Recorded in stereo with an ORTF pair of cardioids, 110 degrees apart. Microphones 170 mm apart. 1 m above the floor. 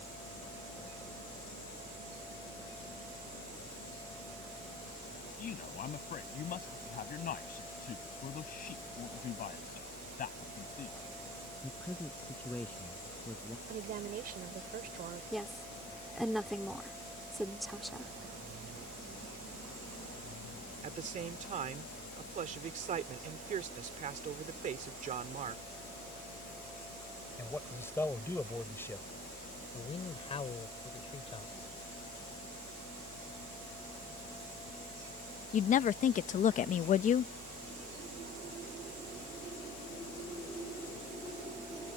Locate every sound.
5.4 s a man speaking: 55° left
11.6 s a man speaking: 10° left
13.7 s a woman speaking: 60° right
15.3 s a woman speaking: straight ahead
20.8 s a man speaking: 45° right
27.4 s a man speaking: 15° left
29.7 s a man speaking: 35° left
35.5 s a woman speaking: 50° left